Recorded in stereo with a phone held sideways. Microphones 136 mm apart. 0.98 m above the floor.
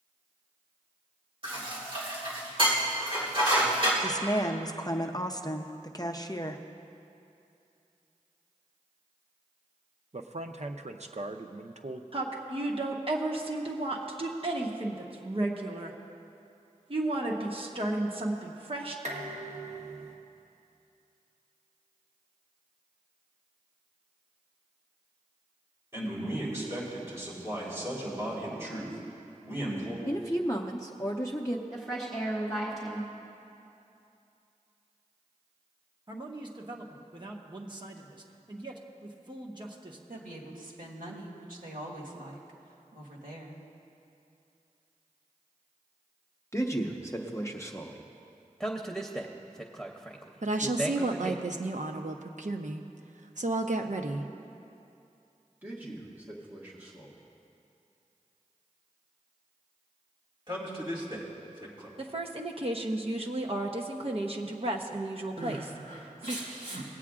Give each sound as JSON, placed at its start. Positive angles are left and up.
{"t": 1.4, "sound": "dishes clattering", "side_deg": -40, "distance_m": 3.0}
{"t": 4.0, "sound": "a woman speaking", "side_deg": 30, "distance_m": 0.6}
{"t": 10.1, "sound": "a man speaking", "side_deg": -55, "distance_m": 0.6}
{"t": 12.1, "sound": "a woman speaking", "side_deg": -45, "distance_m": 0.9}
{"t": 19.1, "sound": "dishes clattering", "side_deg": -55, "distance_m": 1.0}
{"t": 25.9, "sound": "a man speaking", "side_deg": -20, "distance_m": 3.5}
{"t": 30.1, "sound": "a woman speaking", "side_deg": 20, "distance_m": 0.5}
{"t": 31.7, "sound": "a woman speaking", "side_deg": 0, "distance_m": 1.5}
{"t": 36.1, "sound": "a man speaking", "side_deg": -35, "distance_m": 0.9}
{"t": 40.1, "sound": "a woman speaking", "side_deg": -80, "distance_m": 1.8}
{"t": 46.5, "sound": "a man speaking", "side_deg": 20, "distance_m": 0.8}
{"t": 48.6, "sound": "a man speaking", "side_deg": 10, "distance_m": 0.6}
{"t": 50.4, "sound": "a woman speaking", "side_deg": -65, "distance_m": 0.7}
{"t": 55.6, "sound": "a man speaking", "side_deg": -15, "distance_m": 1.5}
{"t": 60.5, "sound": "a man speaking", "side_deg": -35, "distance_m": 2.0}
{"t": 62.0, "sound": "a woman speaking", "side_deg": -45, "distance_m": 0.8}
{"t": 65.4, "sound": "crying", "side_deg": -70, "distance_m": 2.0}